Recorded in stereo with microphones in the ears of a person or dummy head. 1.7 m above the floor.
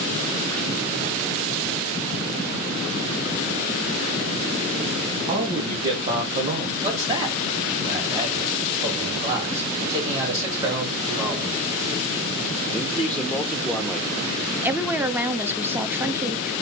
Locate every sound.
5.3 s a man speaking: 30° right (ahead or behind), 1.7 m
6.8 s a man speaking: 25° right (ahead or behind), 4.5 m
12.7 s a man speaking: centre (ahead or behind), 0.9 m
14.6 s a woman speaking: 10° right (ahead or behind), 0.9 m